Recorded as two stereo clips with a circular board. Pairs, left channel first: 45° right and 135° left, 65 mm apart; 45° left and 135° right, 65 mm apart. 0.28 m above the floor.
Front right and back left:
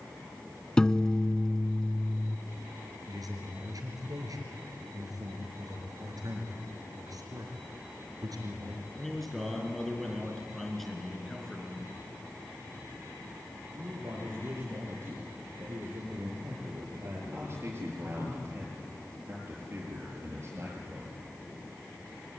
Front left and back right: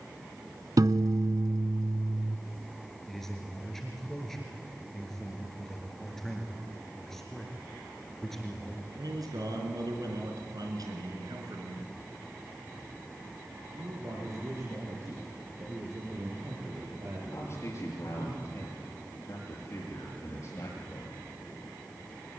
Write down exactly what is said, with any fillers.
When he was gone, Mother went out to find Jimmy and comfort him. He was this moment that he was simply comforted by a hot, stacey brown tent, wrapped a figure in its night cloak.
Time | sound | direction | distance
0.8 | a piano | 125° right | 0.7 m
3.1 | a man speaking | 130° left | 4.5 m
8.9 | a man speaking | 130° right | 4.5 m
13.7 | a man speaking | straight behind | 5.5 m
17.3 | a man speaking | 85° left | 5.5 m